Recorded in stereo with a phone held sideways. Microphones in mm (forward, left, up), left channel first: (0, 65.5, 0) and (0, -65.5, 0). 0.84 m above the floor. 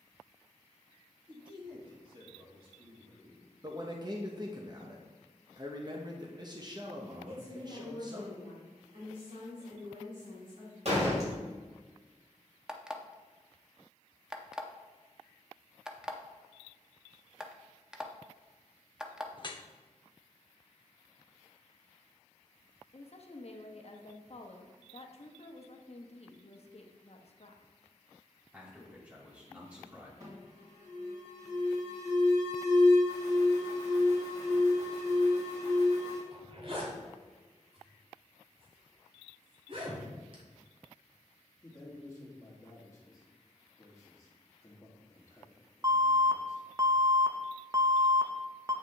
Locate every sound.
1.3 s a man speaking: 35° right (ahead or behind), 1.2 m; by 3.4 s 45° right (ahead or behind), 2.5 m
3.6 s a man speaking: 35° right (ahead or behind), 0.8 m
7.3 s a woman speaking: 75° right (ahead or behind), 2.5 m
10.8 s a door slam: 60° right (ahead or behind), 3.5 m
12.7 s an alarm clock: 5° right (ahead or behind), 0.6 m
19.4 s dripping: 40° left (ahead or behind), 0.6 m
22.9 s a woman speaking: 55° left (ahead or behind), 0.8 m
28.5 s a man speaking: 10° right (ahead or behind), 2.5 m
30.2 s an alarm: 30° right (ahead or behind), 3 m
36.3 s a zipper: 45° right (ahead or behind), 1.9 m
41.6 s a man speaking: 20° left (ahead or behind), 1.4 m
45.8 s an alarm: 25° right (ahead or behind), 0.8 m